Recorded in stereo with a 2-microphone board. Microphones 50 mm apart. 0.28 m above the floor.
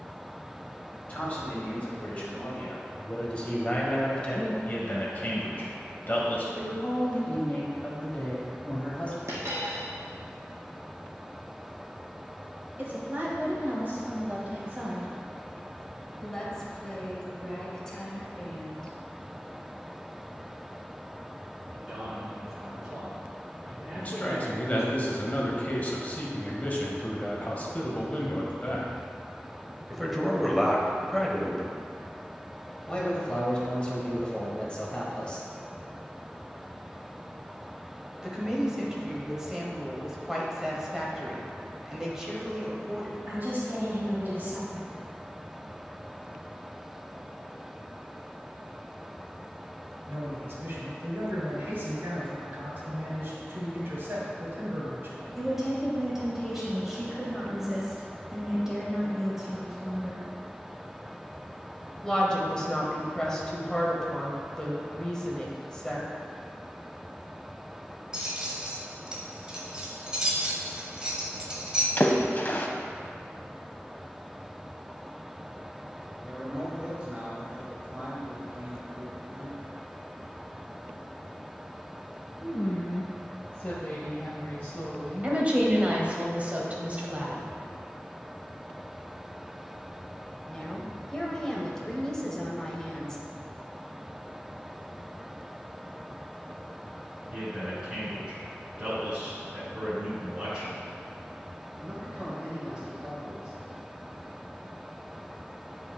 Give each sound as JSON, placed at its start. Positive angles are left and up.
{"t": 1.1, "sound": "a man speaking", "side_deg": 30, "distance_m": 1.7}
{"t": 3.0, "sound": "a man speaking", "side_deg": 20, "distance_m": 1.0}
{"t": 4.7, "sound": "a man speaking", "side_deg": 35, "distance_m": 1.0}
{"t": 6.5, "sound": "a woman speaking", "side_deg": 25, "distance_m": 1.6}
{"t": 9.3, "sound": "a dropped coin", "side_deg": -70, "distance_m": 2.5}
{"t": 12.8, "sound": "a woman speaking", "side_deg": -40, "distance_m": 1.9}
{"t": 16.2, "sound": "a woman speaking", "side_deg": 15, "distance_m": 1.2}
{"t": 21.7, "sound": "a man speaking", "side_deg": -15, "distance_m": 1.8}
{"t": 23.9, "sound": "a man speaking", "side_deg": 30, "distance_m": 1.0}
{"t": 29.9, "sound": "a man speaking", "side_deg": 0, "distance_m": 1.0}
{"t": 32.9, "sound": "a man speaking", "side_deg": 20, "distance_m": 1.3}
{"t": 38.2, "sound": "a woman speaking", "side_deg": -10, "distance_m": 1.2}
{"t": 43.3, "sound": "a woman speaking", "side_deg": -40, "distance_m": 1.9}
{"t": 50.1, "sound": "a man speaking", "side_deg": -50, "distance_m": 1.8}
{"t": 55.4, "sound": "a woman speaking", "side_deg": -10, "distance_m": 1.0}
{"t": 62.0, "sound": "a woman speaking", "side_deg": 15, "distance_m": 1.1}
{"t": 68.1, "sound": "keys jangling", "side_deg": -20, "distance_m": 1.1}
{"t": 72.0, "sound": "a splash", "side_deg": 40, "distance_m": 0.6}
{"t": 76.2, "sound": "a man speaking", "side_deg": -25, "distance_m": 1.0}
{"t": 82.4, "sound": "a woman speaking", "side_deg": 30, "distance_m": 1.0}
{"t": 85.2, "sound": "a woman speaking", "side_deg": -30, "distance_m": 1.1}
{"t": 90.5, "sound": "a woman speaking", "side_deg": 10, "distance_m": 1.0}
{"t": 97.3, "sound": "a man speaking", "side_deg": -25, "distance_m": 2.0}
{"t": 101.8, "sound": "a man speaking", "side_deg": -20, "distance_m": 1.6}